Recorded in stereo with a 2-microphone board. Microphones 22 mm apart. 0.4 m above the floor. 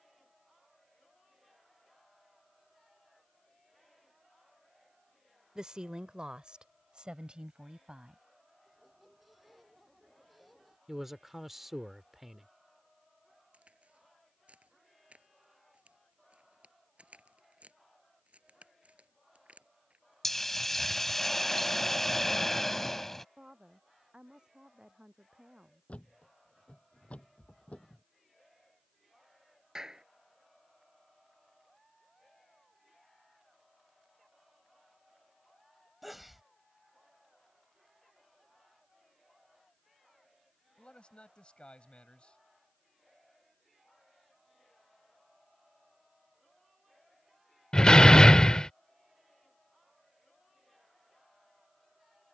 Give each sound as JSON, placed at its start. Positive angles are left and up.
{"t": 5.5, "sound": "a woman speaking", "side_deg": -35}
{"t": 8.7, "sound": "a squeak", "side_deg": 0}
{"t": 10.9, "sound": "a man speaking", "side_deg": -15}
{"t": 13.5, "sound": "a crack", "side_deg": -85}
{"t": 20.2, "sound": "a hiss", "side_deg": 10}
{"t": 23.4, "sound": "a woman speaking", "side_deg": -35}
{"t": 25.9, "sound": "a thud", "side_deg": 80}
{"t": 29.8, "sound": "a clap", "side_deg": -25}
{"t": 36.0, "sound": "a sneeze", "side_deg": -5}
{"t": 40.8, "sound": "a man speaking", "side_deg": 55}
{"t": 47.7, "sound": "a door slam", "side_deg": 40}